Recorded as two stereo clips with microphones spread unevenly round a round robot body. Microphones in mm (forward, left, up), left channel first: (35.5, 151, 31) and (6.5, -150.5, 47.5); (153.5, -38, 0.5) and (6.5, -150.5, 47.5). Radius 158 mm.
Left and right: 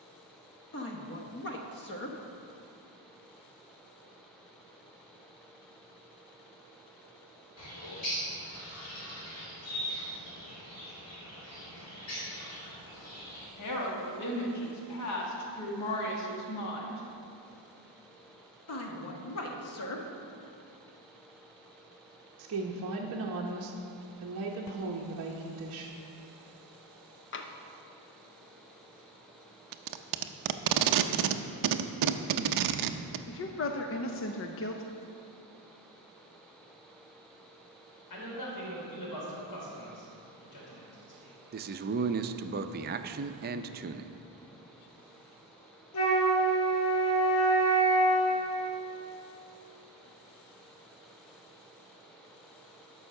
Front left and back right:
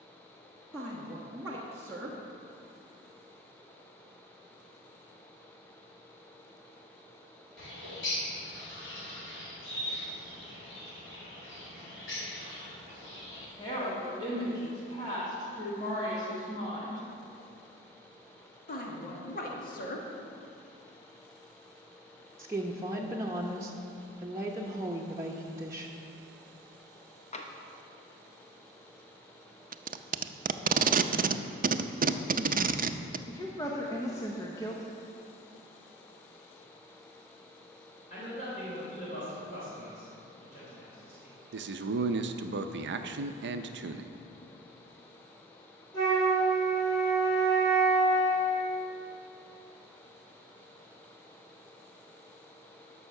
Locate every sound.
0.7 s a woman speaking: 135° left, 0.9 m
7.6 s a bird: 50° left, 4 m
13.6 s a woman speaking: 105° left, 1.9 m
18.7 s a woman speaking: 60° left, 1.6 m
22.4 s a woman speaking: 65° right, 1.0 m
27.3 s tapping: 55° left, 0.8 m
29.7 s tape being pulled: 90° right, 0.6 m
33.3 s a woman speaking: 90° left, 0.7 m
38.1 s a man speaking: 105° left, 3.5 m
41.5 s a man speaking: 150° right, 0.5 m
45.9 s a flute: 120° left, 2 m